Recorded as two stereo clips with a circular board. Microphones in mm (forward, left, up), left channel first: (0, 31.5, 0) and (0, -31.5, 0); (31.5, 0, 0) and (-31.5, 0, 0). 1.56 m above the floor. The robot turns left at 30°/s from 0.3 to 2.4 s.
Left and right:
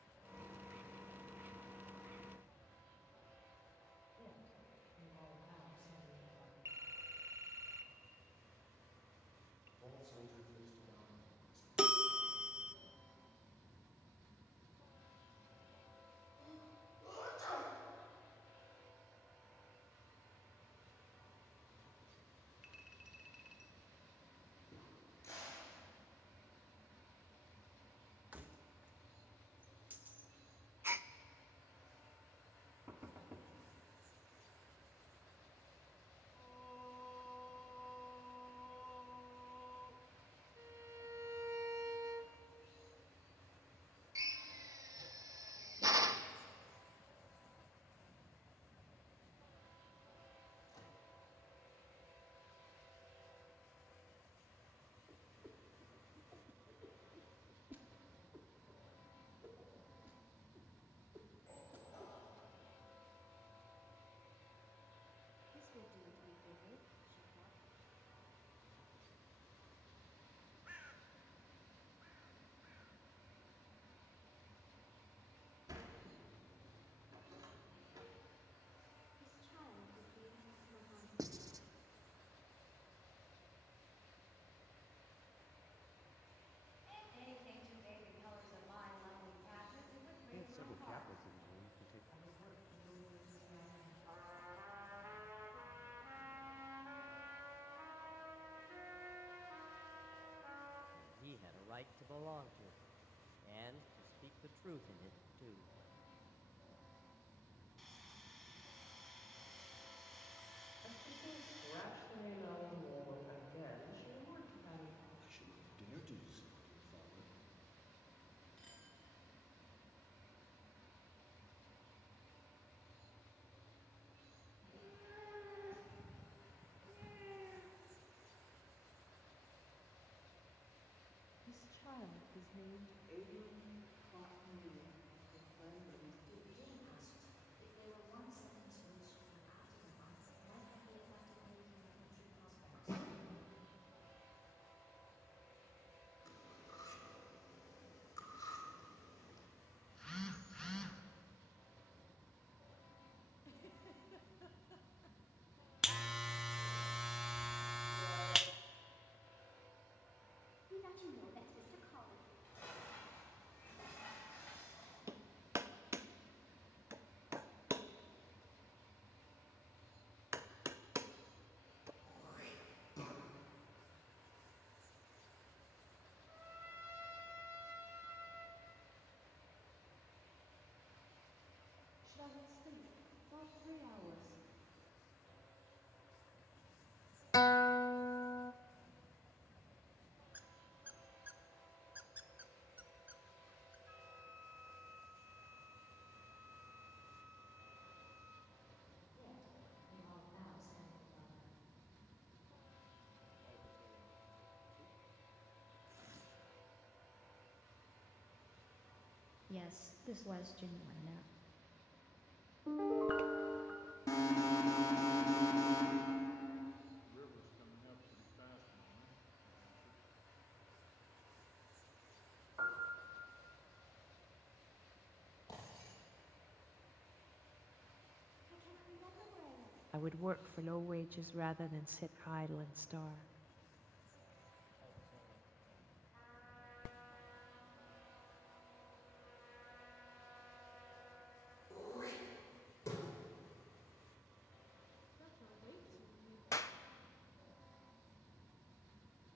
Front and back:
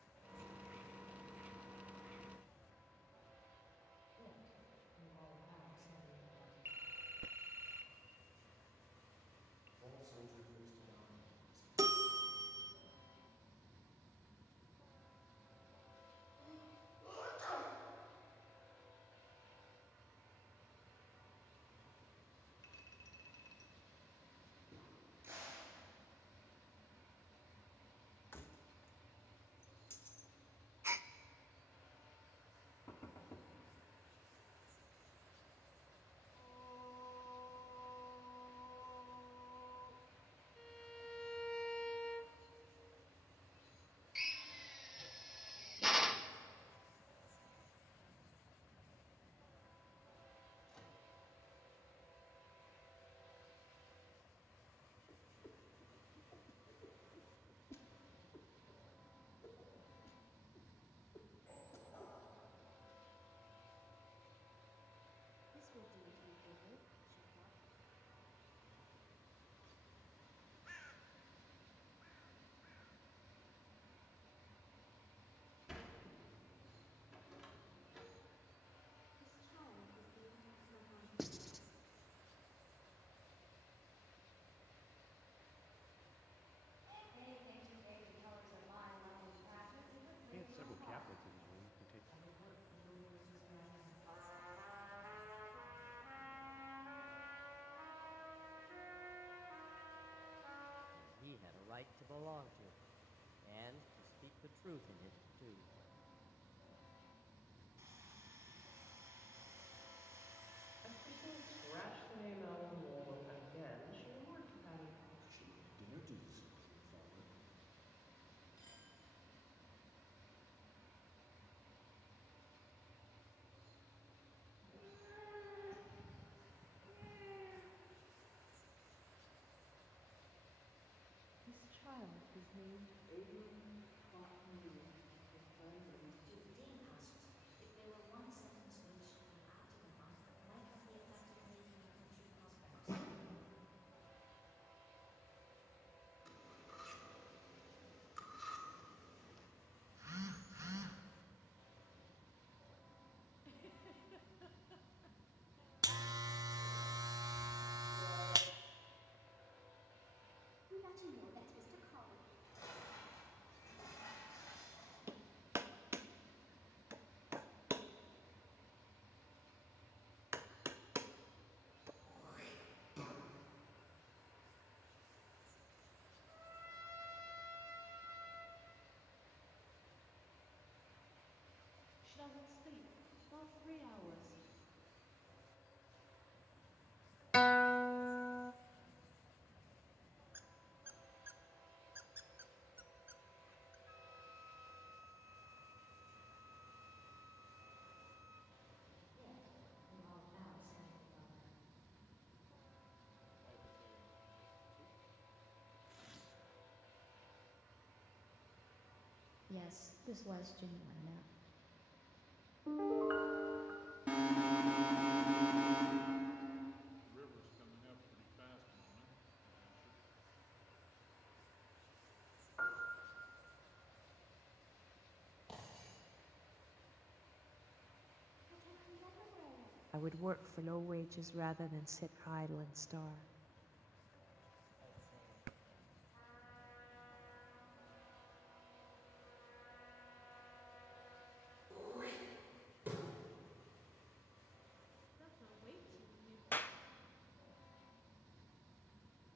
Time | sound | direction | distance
4.2 | a woman speaking | 30° left | 8 m
6.7 | a phone ringing | 130° right | 1.2 m
9.8 | a man speaking | 170° left | 7.5 m
11.8 | a bell | 165° right | 0.8 m
16.4 | a sneeze | 70° left | 8.5 m
22.6 | a clink | 10° right | 1.6 m
24.7 | a crack | 130° left | 7.5 m
28.3 | keys jangling | 35° right | 1.0 m
30.8 | a gasp | 135° right | 0.5 m
32.9 | knocking | 40° right | 2.5 m
36.3 | singing | 15° left | 1.1 m
40.6 | a violin | 75° right | 1.4 m
44.1 | a drill | 95° right | 0.9 m
50.7 | a microwave | 80° left | 3 m
55.1 | a whoosh | 35° right | 1.8 m
61.5 | a squeak | 55° left | 3.5 m
65.5 | a woman speaking | 140° right | 2 m
70.7 | a bird | 70° right | 1.3 m
75.7 | a sliding door | 95° right | 3 m
79.2 | a woman speaking | 10° right | 4.5 m
81.2 | writing | 90° right | 0.8 m
86.8 | a woman speaking | 175° left | 8 m
90.3 | a man speaking | 70° left | 1.0 m
92.1 | a woman speaking | 30° left | 9 m
94.0 | a trumpet | 135° right | 3.5 m
100.9 | a man speaking | 140° right | 0.8 m
107.8 | sawing | 175° left | 2 m
110.8 | a woman speaking | 70° left | 5.5 m
115.2 | a man speaking | 170° right | 3 m
118.6 | a clink | 15° left | 6.5 m
124.6 | a cat meowing | 140° right | 3.5 m
131.4 | a woman speaking | 120° left | 1.8 m
133.1 | a woman speaking | 5° left | 5 m
136.3 | a woman speaking | 85° left | 7.5 m
142.7 | a thud | 45° left | 7 m
146.2 | cutlery clinking | 90° left | 3 m
149.9 | a phone buzzing | 165° left | 1.2 m
153.4 | a giggle | 60° left | 2.0 m
155.8 | a buzzer | 175° right | 0.6 m
160.7 | a woman speaking | 155° left | 4 m
162.3 | dishes clattering | 30° left | 5 m
165.1 | hammering | 135° right | 0.7 m
172.0 | throat clearing | 95° left | 8.5 m
176.3 | a trumpet | 145° right | 3.5 m
182.0 | a woman speaking | 90° right | 4 m
187.3 | a guitar | 75° left | 0.6 m
190.3 | a squeak | 140° right | 0.6 m
193.9 | a flute | 145° right | 1.3 m
199.2 | a woman speaking | 120° left | 7 m
203.5 | tearing paper | 100° right | 1.5 m
209.5 | a woman speaking | 160° right | 1.0 m
212.7 | a piano | 145° right | 1.5 m
214.1 | an alarm | 110° left | 3 m
217.1 | a man speaking | 100° left | 2.5 m
222.6 | a piano | 75° right | 3.5 m
225.5 | breaking glass | 85° left | 10 m
228.5 | a woman speaking | 150° right | 3.5 m
229.9 | a woman speaking | 150° right | 0.6 m
234.8 | tearing paper | 140° right | 1.5 m
236.1 | a trumpet | 20° left | 6 m
241.7 | throat clearing | 120° left | 5 m
245.2 | a woman speaking | 85° left | 3 m
246.5 | a clap | 60° left | 0.7 m